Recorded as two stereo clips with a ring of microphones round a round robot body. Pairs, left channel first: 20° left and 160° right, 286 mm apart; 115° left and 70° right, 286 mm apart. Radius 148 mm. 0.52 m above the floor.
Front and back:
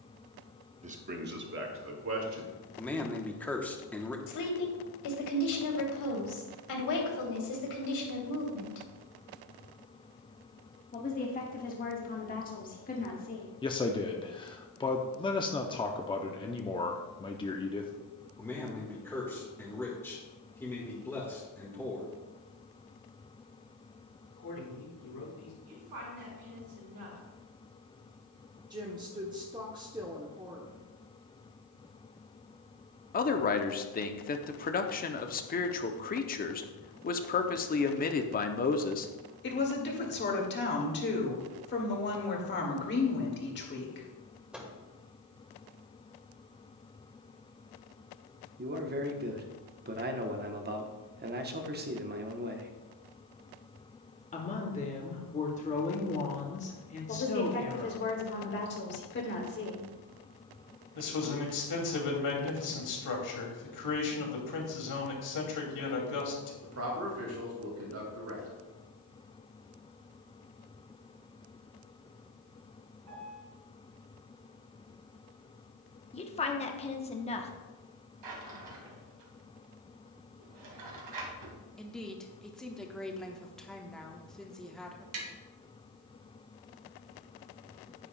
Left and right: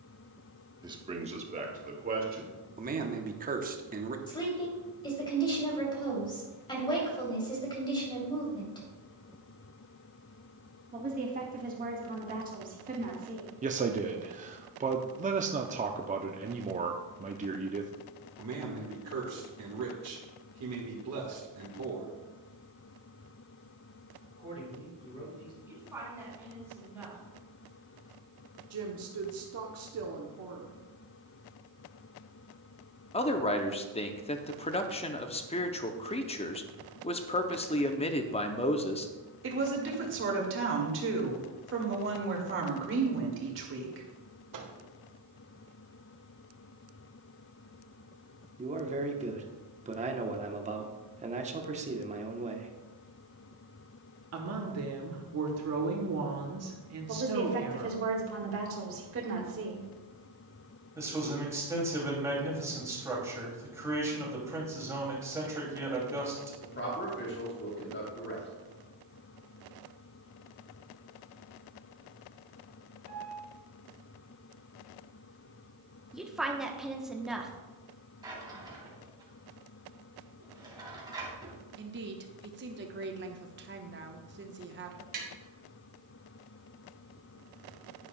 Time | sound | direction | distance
0.8 | a man speaking | 125° right | 1.1 m
2.8 | a man speaking | 55° right | 1.0 m
4.3 | a woman speaking | 40° left | 3 m
10.9 | a woman speaking | 20° right | 1.5 m
13.6 | a man speaking | 35° right | 0.7 m
18.4 | a man speaking | 60° right | 1.6 m
24.3 | a man speaking | 45° left | 4.5 m
25.6 | a woman speaking | 150° right | 4.5 m
28.7 | a woman speaking | 85° right | 1.1 m
33.1 | a man speaking | 60° left | 0.8 m
39.4 | a woman speaking | 25° right | 2 m
44.5 | a microwave | 70° right | 1.6 m
48.6 | a man speaking | 120° right | 1.1 m
54.3 | a woman speaking | 40° right | 1.4 m
57.1 | a woman speaking | 25° right | 2 m
61.0 | a man speaking | 15° left | 3 m
66.6 | a man speaking | 165° left | 2.5 m
73.1 | a piano | 130° right | 3.5 m
76.1 | a woman speaking | 20° left | 1.0 m
78.2 | a drawer | 145° right | 2.0 m
81.8 | a woman speaking | 65° right | 1.1 m
85.1 | tapping | 125° right | 1.8 m